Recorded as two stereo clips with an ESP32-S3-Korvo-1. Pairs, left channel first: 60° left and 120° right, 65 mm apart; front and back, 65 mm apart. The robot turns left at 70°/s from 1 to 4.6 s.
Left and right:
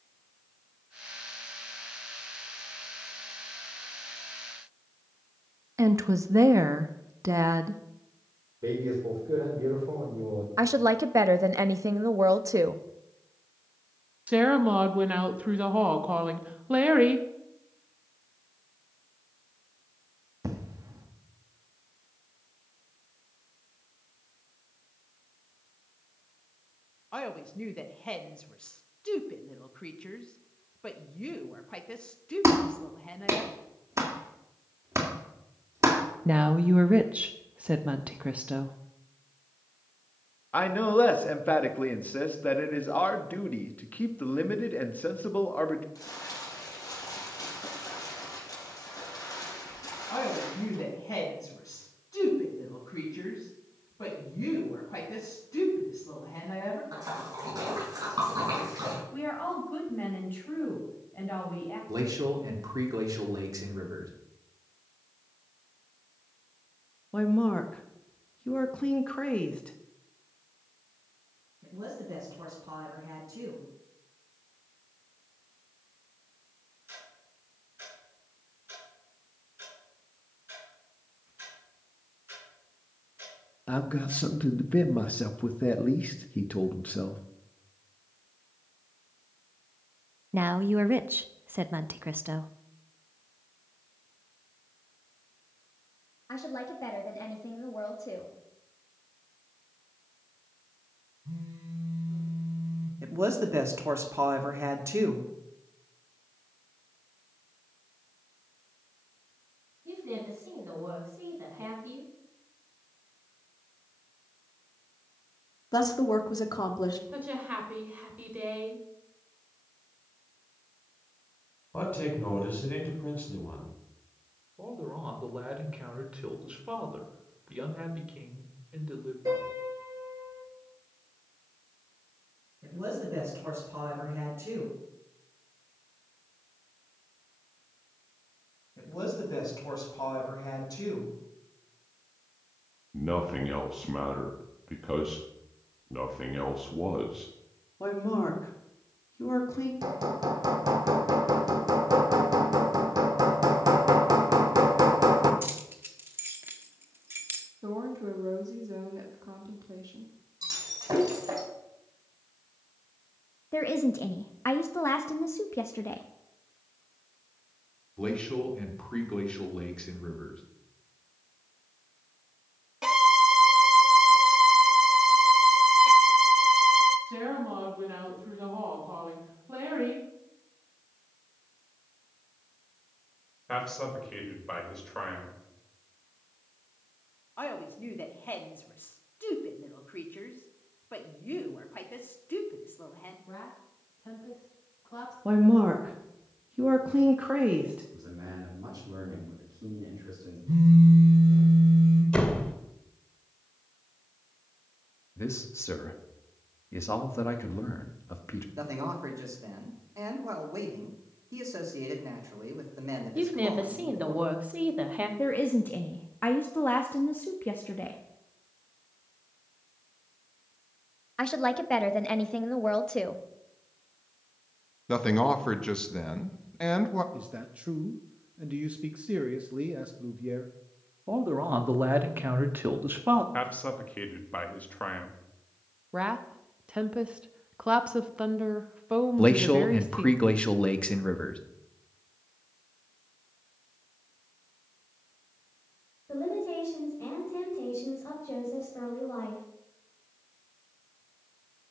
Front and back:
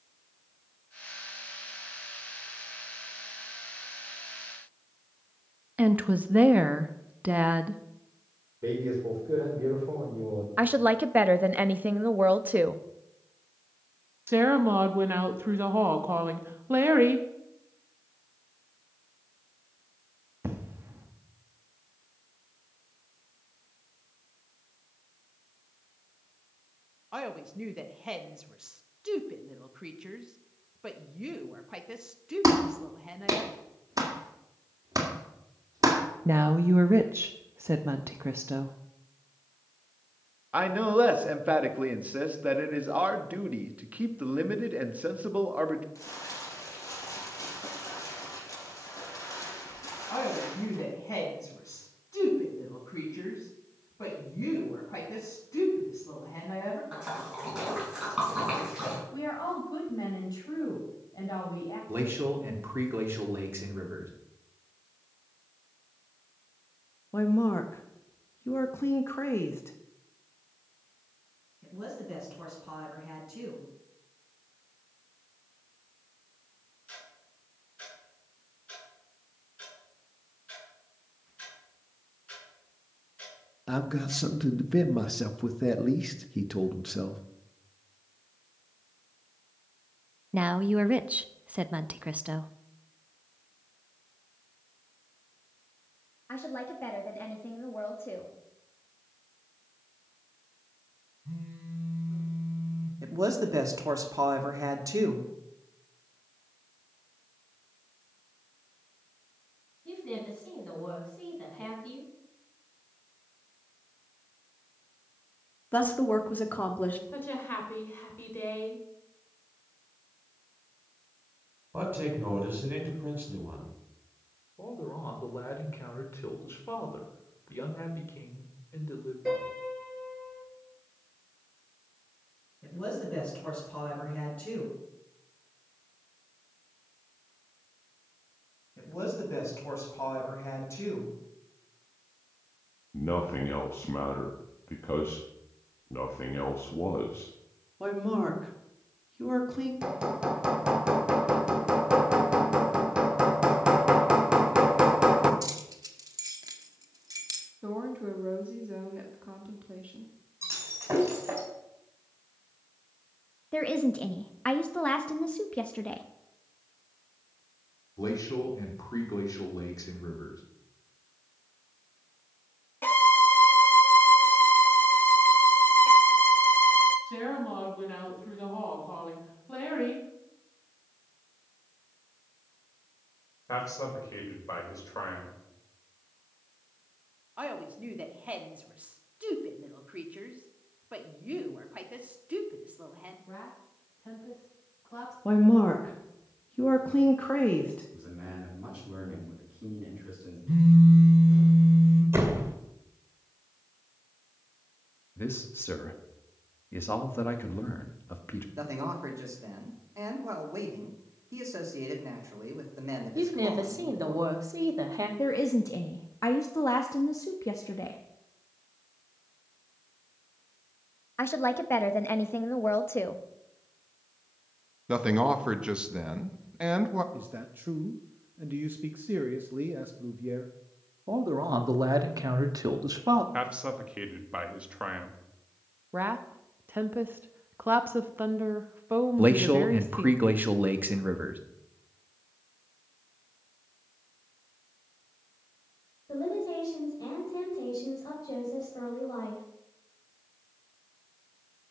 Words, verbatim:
And 'twas there, Dad. I should like it better than anything in the world, too. Sarah Maud went out through the hall calling, "Larry!" I always knew that hens were stupid little creatures, but you are quite the stupidest little hen I ever... Now you are rich, said Monte Cristo. I no less emphatically insist that it is our duty to keep the limited and sensible arbit... I always knew that hens were stupid little creatures, but you are quite the stupidest little hen I ever... We are all good men and true, and all we act... Glacial and pre-glacial lakes and rivers. Why, Mark, you are clean crazed. It was the best horse Paul ever had, too. I've got something to defend myself with at least, he told himself. Now you are rich, said Monte Cristo. I should like it better than anything in the world, too. It was the best horse Paul ever had, too. You've never seen the works either, have you? Thus the work was accomplished. Such a happy, happy day. But take notice, it ain't a princely one. Farther on, the lad encountered Tilda's father. The young man became indelible. It was the best horse Paul ever had, too. It was the best horse Paul ever had, too. Nothing else mattered, because nothing else was. Why, Mark, you are clean... Soar into a rosy zone of contemplation. There isn't any. I used the last in the soup yesterday. Glacial and pre-glacial lakes and rivers. Sarah Maud went out through the hall calling, "Larry!" Half suffocated by his triumph. I always knew that hens were stupid little creatures, but you are quite the stupidest little hen. Rat, tempest, collapse. Why, Mark, you are clean crazed. He was a man of much learning with a keen interest in... This, sir, is all that I could learn of Peter. Nothing awkward just then, and while waiting, he associated naturally with the men of his calling. You've never seen the works either, have you? There isn't any. I used the last in the soup yesterday. I should like it better than anything in the world, too. Nothing offered just then, and what... Is that true? And do you speak seriously? Asked Louvière. Farther on, the lad encountered Tilda's father. Half suffocated by his triumph. Wrath, tempest, collapse of thunder, foam... Glacial and pre-glacial lakes and rivers. The limitations and temptations of Joseph's early life.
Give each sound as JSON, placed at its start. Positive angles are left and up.
{"t": 5.8, "sound": "a woman speaking", "azimuth_deg": -120, "distance_m": 0.7}
{"t": 8.6, "sound": "a man speaking", "azimuth_deg": -130, "distance_m": 2.5}
{"t": 10.6, "sound": "a woman speaking", "azimuth_deg": -125, "distance_m": 0.6}
{"t": 14.3, "sound": "a woman speaking", "azimuth_deg": -175, "distance_m": 1.0}
{"t": 20.4, "sound": "an explosion", "azimuth_deg": -135, "distance_m": 1.3}
{"t": 27.1, "sound": "a woman speaking", "azimuth_deg": 115, "distance_m": 1.0}
{"t": 32.4, "sound": "a clap", "azimuth_deg": -160, "distance_m": 2.0}
{"t": 36.2, "sound": "a woman speaking", "azimuth_deg": 180, "distance_m": 0.5}
{"t": 40.5, "sound": "a man speaking", "azimuth_deg": 120, "distance_m": 1.1}
{"t": 46.0, "sound": "crumpling", "azimuth_deg": 35, "distance_m": 5.5}
{"t": 50.1, "sound": "a woman speaking", "azimuth_deg": 35, "distance_m": 5.5}
{"t": 56.9, "sound": "a splash", "azimuth_deg": -100, "distance_m": 6.0}
{"t": 59.1, "sound": "a woman speaking", "azimuth_deg": 0, "distance_m": 4.5}
{"t": 61.9, "sound": "a man speaking", "azimuth_deg": -130, "distance_m": 2.0}
{"t": 67.1, "sound": "a woman speaking", "azimuth_deg": -5, "distance_m": 0.9}
{"t": 71.6, "sound": "a man speaking", "azimuth_deg": -95, "distance_m": 7.0}
{"t": 76.9, "sound": "ticking", "azimuth_deg": -70, "distance_m": 6.0}
{"t": 83.7, "sound": "a man speaking", "azimuth_deg": 85, "distance_m": 0.7}
{"t": 90.3, "sound": "a woman speaking", "azimuth_deg": -135, "distance_m": 0.5}
{"t": 96.3, "sound": "a woman speaking", "azimuth_deg": 50, "distance_m": 1.4}
{"t": 101.2, "sound": "a phone buzzing", "azimuth_deg": -120, "distance_m": 6.5}
{"t": 103.0, "sound": "a man speaking", "azimuth_deg": -160, "distance_m": 1.6}
{"t": 109.8, "sound": "a woman speaking", "azimuth_deg": -75, "distance_m": 6.5}
{"t": 115.7, "sound": "a woman speaking", "azimuth_deg": 60, "distance_m": 1.4}
{"t": 117.1, "sound": "a woman speaking", "azimuth_deg": -55, "distance_m": 3.0}
{"t": 121.7, "sound": "a man speaking", "azimuth_deg": 115, "distance_m": 3.0}
{"t": 124.6, "sound": "a man speaking", "azimuth_deg": -45, "distance_m": 2.5}
{"t": 129.2, "sound": "a piano", "azimuth_deg": -90, "distance_m": 7.0}
{"t": 132.6, "sound": "a man speaking", "azimuth_deg": -75, "distance_m": 7.5}
{"t": 138.8, "sound": "a man speaking", "azimuth_deg": 45, "distance_m": 5.0}
{"t": 142.9, "sound": "a man speaking", "azimuth_deg": -35, "distance_m": 1.0}
{"t": 147.8, "sound": "a woman speaking", "azimuth_deg": 95, "distance_m": 2.0}
{"t": 149.8, "sound": "hammering", "azimuth_deg": -105, "distance_m": 1.1}
{"t": 155.4, "sound": "keys jangling", "azimuth_deg": -175, "distance_m": 1.3}
{"t": 157.6, "sound": "a woman speaking", "azimuth_deg": -115, "distance_m": 1.4}
{"t": 160.4, "sound": "breaking glass", "azimuth_deg": -130, "distance_m": 4.0}
{"t": 163.5, "sound": "a woman speaking", "azimuth_deg": 65, "distance_m": 0.7}
{"t": 168.0, "sound": "a man speaking", "azimuth_deg": -15, "distance_m": 2.5}
{"t": 172.8, "sound": "a violin", "azimuth_deg": -45, "distance_m": 1.1}
{"t": 177.1, "sound": "a woman speaking", "azimuth_deg": -75, "distance_m": 7.0}
{"t": 183.5, "sound": "a man speaking", "azimuth_deg": -25, "distance_m": 4.0}
{"t": 187.4, "sound": "a woman speaking", "azimuth_deg": 115, "distance_m": 1.6}
{"t": 193.3, "sound": "a woman speaking", "azimuth_deg": 35, "distance_m": 5.0}
{"t": 195.2, "sound": "a woman speaking", "azimuth_deg": -60, "distance_m": 1.0}
{"t": 197.9, "sound": "a man speaking", "azimuth_deg": -110, "distance_m": 7.0}
{"t": 200.5, "sound": "a phone buzzing", "azimuth_deg": -105, "distance_m": 4.0}
{"t": 202.1, "sound": "a door slam", "azimuth_deg": 130, "distance_m": 2.5}
{"t": 205.2, "sound": "a man speaking", "azimuth_deg": 40, "distance_m": 1.3}
{"t": 208.6, "sound": "a man speaking", "azimuth_deg": -145, "distance_m": 2.0}
{"t": 213.2, "sound": "a woman speaking", "azimuth_deg": 175, "distance_m": 1.5}
{"t": 215.2, "sound": "a woman speaking", "azimuth_deg": 5, "distance_m": 0.8}
{"t": 221.2, "sound": "a woman speaking", "azimuth_deg": -10, "distance_m": 0.8}
{"t": 224.9, "sound": "a man speaking", "azimuth_deg": 125, "distance_m": 0.9}
{"t": 227.1, "sound": "a man speaking", "azimuth_deg": -175, "distance_m": 0.7}
{"t": 231.1, "sound": "a man speaking", "azimuth_deg": -175, "distance_m": 1.1}
{"t": 233.3, "sound": "a man speaking", "azimuth_deg": 115, "distance_m": 1.2}
{"t": 235.9, "sound": "a woman speaking", "azimuth_deg": 180, "distance_m": 0.8}
{"t": 239.2, "sound": "a man speaking", "azimuth_deg": 130, "distance_m": 0.9}
{"t": 246.1, "sound": "a woman speaking", "azimuth_deg": 15, "distance_m": 3.0}